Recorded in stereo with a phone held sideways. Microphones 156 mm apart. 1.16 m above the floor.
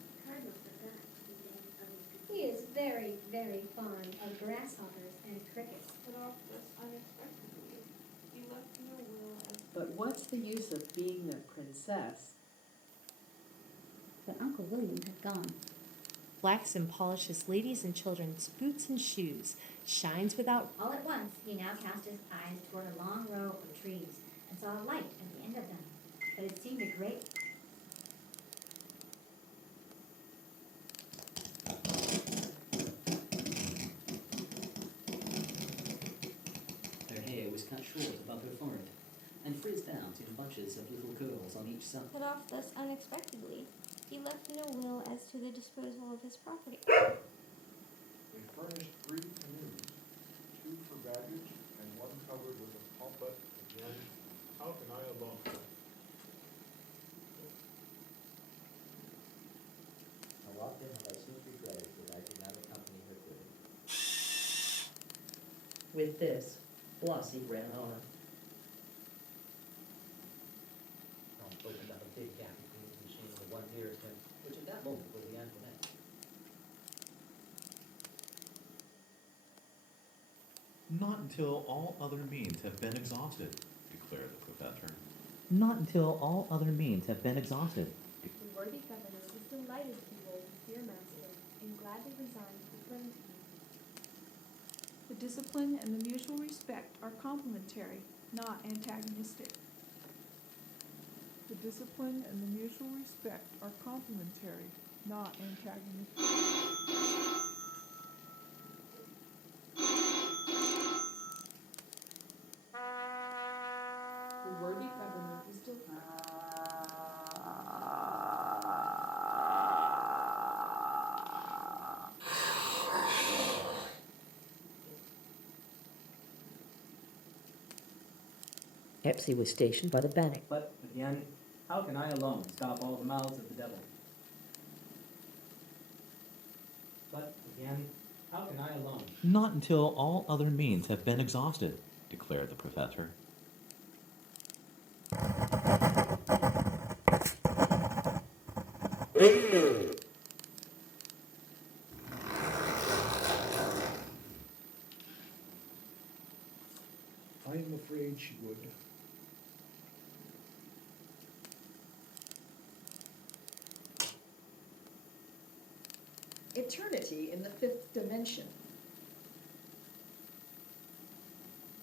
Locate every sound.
0.1 s a woman speaking: 90° left, 2.5 m
2.3 s a woman speaking: 70° right (ahead or behind), 4 m
6.0 s a woman speaking: 40° left (ahead or behind), 3 m
9.7 s a woman speaking: 35° left (ahead or behind), 2 m
14.3 s a woman speaking: 60° right (ahead or behind), 1.6 m
16.4 s a woman speaking: 55° right (ahead or behind), 0.8 m
20.8 s a woman speaking: 55° right (ahead or behind), 4 m
26.2 s a microwave: 70° right (ahead or behind), 6.5 m
31.0 s tape being pulled: 60° right (ahead or behind), 1.7 m
37.1 s a man speaking: 55° right (ahead or behind), 2.5 m
42.1 s a woman speaking: 35° left (ahead or behind), 1.4 m
46.9 s a dog barking: 75° left (ahead or behind), 2 m
48.3 s a man speaking: 60° right (ahead or behind), 4 m
53.2 s a man speaking: 30° right (ahead or behind), 3 m
55.5 s a cupboard door: 75° left (ahead or behind), 3 m
60.4 s a man speaking: 35° left (ahead or behind), 4 m
63.9 s a drill: 50° left (ahead or behind), 4 m
65.9 s a woman speaking: 60° right (ahead or behind), 3.5 m
71.4 s a man speaking: 40° right (ahead or behind), 4 m
75.8 s a snare drum: 30° right (ahead or behind), 0.8 m
80.9 s a man speaking: 60° left (ahead or behind), 2 m
85.5 s a man speaking: 50° left (ahead or behind), 0.7 m
88.4 s a woman speaking: 5° left (ahead or behind), 1.7 m
95.1 s a woman speaking: centre (ahead or behind), 2 m
101.5 s a woman speaking: 15° right (ahead or behind), 0.7 m
106.2 s a phone ringing: 30° left (ahead or behind), 6 m
112.7 s a trumpet: 25° left (ahead or behind), 0.9 m
114.4 s a woman speaking: 35° left (ahead or behind), 2.5 m
115.9 s frying: 10° right (ahead or behind), 1.4 m
122.2 s a hiss: 35° right (ahead or behind), 3 m
129.0 s a woman speaking: 65° left (ahead or behind), 0.6 m
130.5 s a man speaking: 20° left (ahead or behind), 2 m
137.1 s a man speaking: 70° right (ahead or behind), 3.5 m
139.2 s a man speaking: 40° left (ahead or behind), 0.7 m
145.1 s writing: 15° right (ahead or behind), 0.5 m
149.2 s a blender: 10° left (ahead or behind), 1.1 m
151.9 s a zipper: 25° right (ahead or behind), 3 m
157.4 s a man speaking: 65° right (ahead or behind), 1.5 m
164.0 s a snare drum: 15° right (ahead or behind), 2 m
166.6 s a woman speaking: 75° left (ahead or behind), 1.7 m